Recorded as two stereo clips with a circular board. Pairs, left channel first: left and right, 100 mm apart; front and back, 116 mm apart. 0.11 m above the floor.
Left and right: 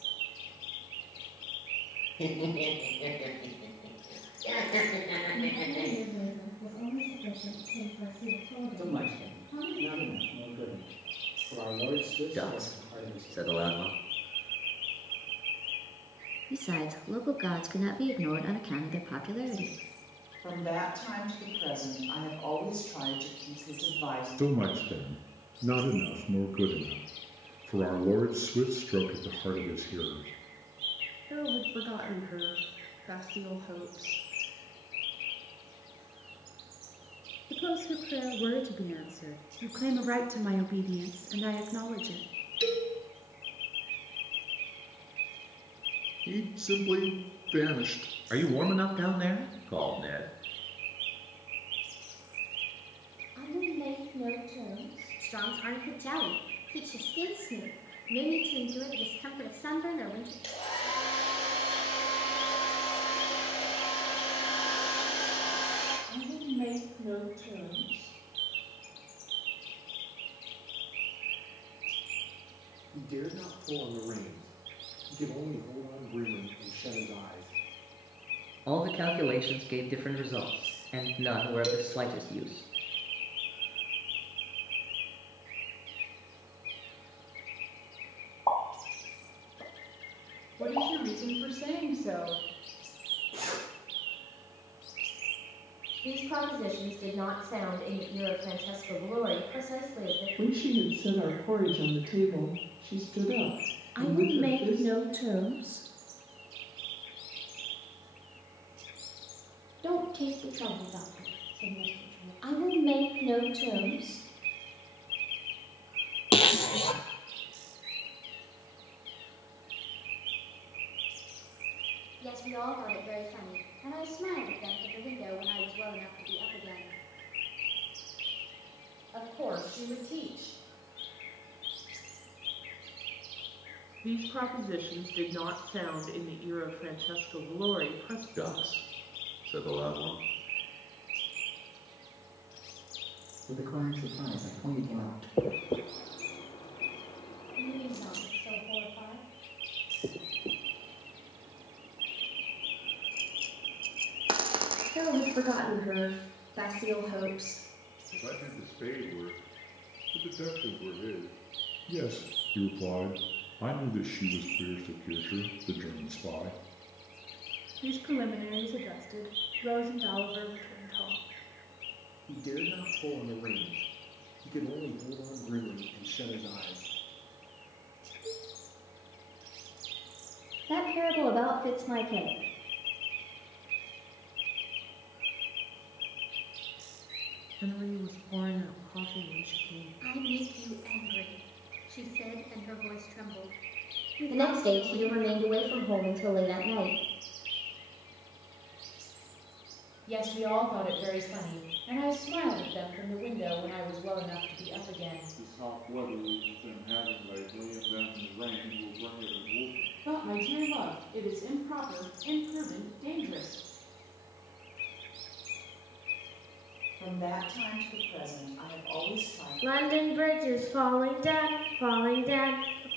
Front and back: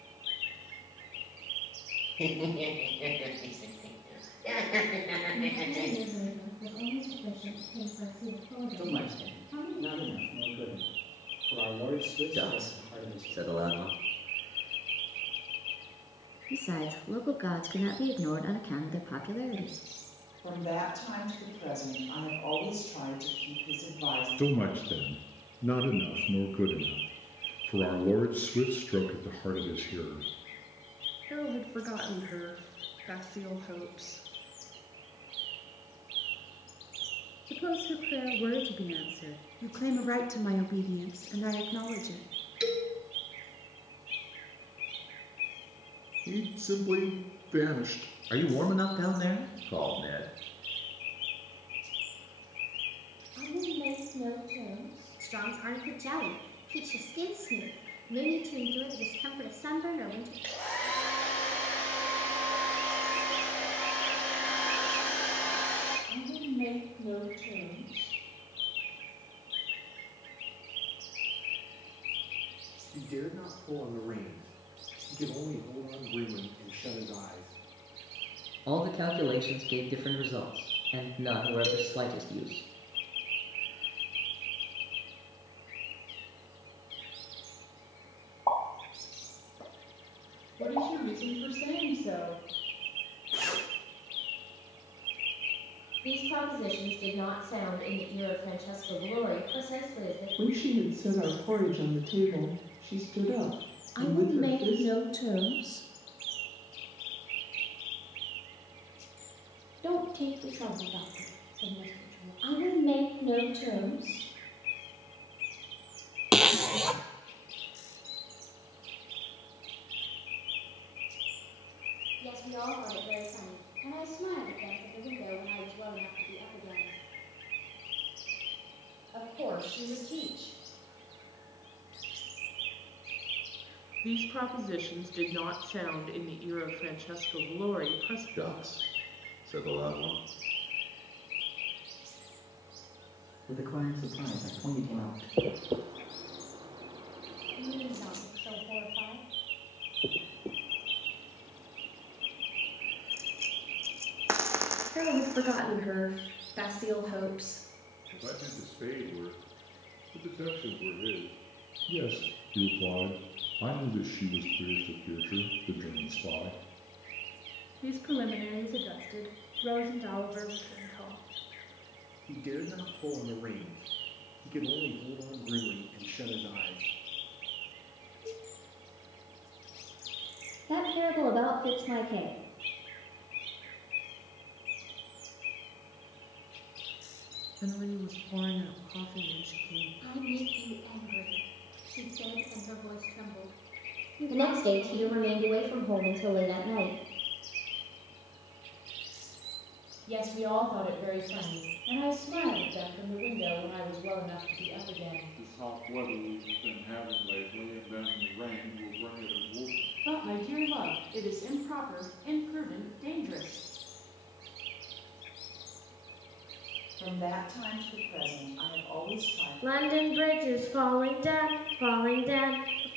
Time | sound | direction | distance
2.2 | laughter | 85° left | 4 m
5.3 | a woman speaking | 80° left | 5.5 m
8.8 | a man speaking | 95° right | 6.5 m
12.3 | a man speaking | 175° right | 1.3 m
16.5 | a woman speaking | 25° right | 1.1 m
20.4 | a woman speaking | 15° left | 6.5 m
24.4 | a man speaking | 60° right | 1.7 m
31.3 | a woman speaking | 95° right | 1.7 m
37.5 | a woman speaking | 55° left | 1.3 m
39.6 | a woman speaking | 40° right | 1.3 m
42.6 | a man speaking | 100° right | 2.5 m
46.3 | a woman speaking | 165° right | 1.4 m
48.3 | a man speaking | 25° right | 1.6 m
53.4 | a woman speaking | 130° right | 2.5 m
55.2 | a woman speaking | 140° left | 1.5 m
60.4 | a hair dryer | 75° left | 4 m
66.1 | a woman speaking | 30° right | 5 m
72.9 | a man speaking | 105° right | 6 m
78.7 | a man speaking | 160° right | 1.4 m
81.6 | a man speaking | 10° right | 3.5 m
88.5 | a pop | 45° left | 3 m
90.6 | a woman speaking | 10° right | 4 m
93.3 | a zipper | 95° right | 3 m
96.0 | a woman speaking | 25° right | 4.5 m
100.4 | a woman speaking | 115° right | 5.5 m
104.0 | a woman speaking | 30° right | 1.5 m
109.8 | a woman speaking | 115° right | 3 m
112.4 | a woman speaking | 5° left | 3.5 m
116.3 | a zipper | 95° left | 0.6 m
122.2 | a woman speaking | 5° left | 5 m
129.1 | a woman speaking | 150° right | 3.5 m
134.0 | a woman speaking | 80° right | 1.3 m
138.4 | a man speaking | 155° right | 1.6 m
143.5 | a man speaking | 75° right | 4 m
145.4 | a dropped coin | 130° left | 0.7 m
147.6 | a woman speaking | 90° left | 4 m
150.0 | a dropped coin | 115° right | 0.5 m
154.9 | a woman speaking | 105° right | 2.5 m
158.1 | a man speaking | 135° left | 1.6 m
161.9 | a man speaking | 15° left | 1.6 m
167.8 | a woman speaking | 60° right | 1.8 m
172.3 | a man speaking | 115° left | 2 m
178.2 | a cowbell | 120° right | 5.5 m
180.7 | a woman speaking | 140° right | 2.5 m
187.6 | a woman speaking | 40° right | 1.5 m
190.0 | a woman speaking | 10° left | 2 m
194.3 | a woman speaking | 130° right | 3 m
200.1 | a woman speaking | straight behind | 2.5 m
205.4 | a man speaking | 85° right | 7.5 m
210.1 | a woman speaking | 100° right | 6 m
217.0 | a woman speaking | 50° left | 7 m
219.6 | singing | 130° right | 1.6 m